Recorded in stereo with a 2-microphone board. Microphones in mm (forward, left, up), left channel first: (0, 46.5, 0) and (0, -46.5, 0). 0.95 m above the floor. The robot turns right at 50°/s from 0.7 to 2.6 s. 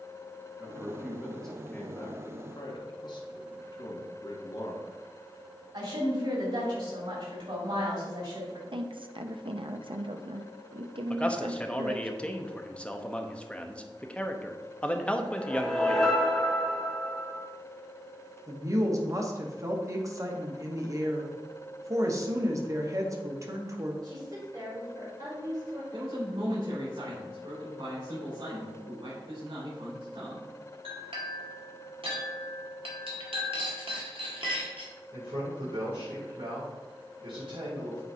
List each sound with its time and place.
0.6 s a man speaking: 30° right, 2.0 m; by 4.9 s 65° left, 2.0 m
5.7 s a woman speaking: 60° right (ahead or behind), 3 m
8.7 s a woman speaking: 65° right (ahead or behind), 0.6 m
11.1 s a man speaking: 10° left (ahead or behind), 0.8 m
15.4 s a whoosh: centre (ahead or behind), 2 m
18.5 s a woman speaking: 35° right (ahead or behind), 1.2 m
24.0 s a woman speaking: 50° right (ahead or behind), 3.5 m
25.9 s a man speaking: 65° right (ahead or behind), 3 m
30.9 s a clink: 75° right (ahead or behind), 2.0 m
35.1 s a man speaking: 75° right (ahead or behind), 3.5 m